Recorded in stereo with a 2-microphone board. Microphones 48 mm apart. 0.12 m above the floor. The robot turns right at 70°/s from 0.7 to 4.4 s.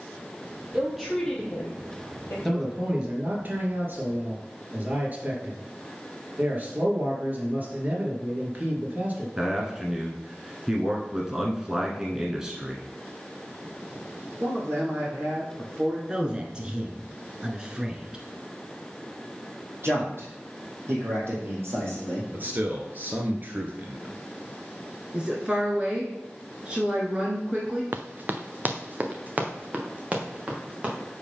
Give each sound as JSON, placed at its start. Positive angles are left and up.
{"t": 0.7, "sound": "a woman speaking", "side_deg": -15, "distance_m": 3.5}
{"t": 2.5, "sound": "a man speaking", "azimuth_deg": 175, "distance_m": 2.5}
{"t": 9.4, "sound": "a man speaking", "side_deg": -15, "distance_m": 1.1}
{"t": 14.4, "sound": "a man speaking", "side_deg": -50, "distance_m": 4.0}
{"t": 16.1, "sound": "a man speaking", "side_deg": -20, "distance_m": 1.3}
{"t": 19.8, "sound": "a man speaking", "side_deg": -60, "distance_m": 4.0}
{"t": 22.3, "sound": "a man speaking", "side_deg": -40, "distance_m": 1.5}
{"t": 25.1, "sound": "a woman speaking", "side_deg": -20, "distance_m": 1.5}
{"t": 27.9, "sound": "running footsteps", "side_deg": -55, "distance_m": 0.5}